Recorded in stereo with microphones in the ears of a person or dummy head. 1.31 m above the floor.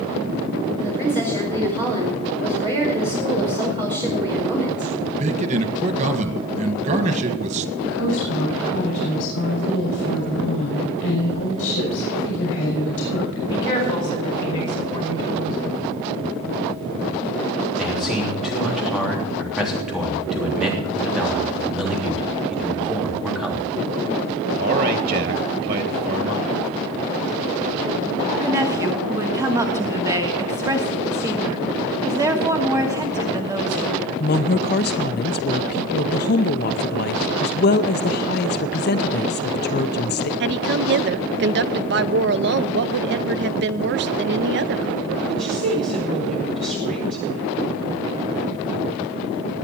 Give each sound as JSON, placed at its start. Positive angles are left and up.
{"t": 0.8, "sound": "a woman speaking", "side_deg": -25, "distance_m": 5.5}
{"t": 5.2, "sound": "a man speaking", "side_deg": -40, "distance_m": 1.5}
{"t": 7.8, "sound": "a woman speaking", "side_deg": 60, "distance_m": 6.5}
{"t": 13.5, "sound": "a woman speaking", "side_deg": 25, "distance_m": 5.5}
{"t": 17.8, "sound": "a man speaking", "side_deg": -5, "distance_m": 3.5}
{"t": 24.6, "sound": "a man speaking", "side_deg": -55, "distance_m": 1.8}
{"t": 28.4, "sound": "a woman speaking", "side_deg": -20, "distance_m": 1.5}
{"t": 34.2, "sound": "a woman speaking", "side_deg": 50, "distance_m": 0.7}
{"t": 40.4, "sound": "a woman speaking", "side_deg": -50, "distance_m": 0.6}
{"t": 45.3, "sound": "a woman speaking", "side_deg": -40, "distance_m": 5.0}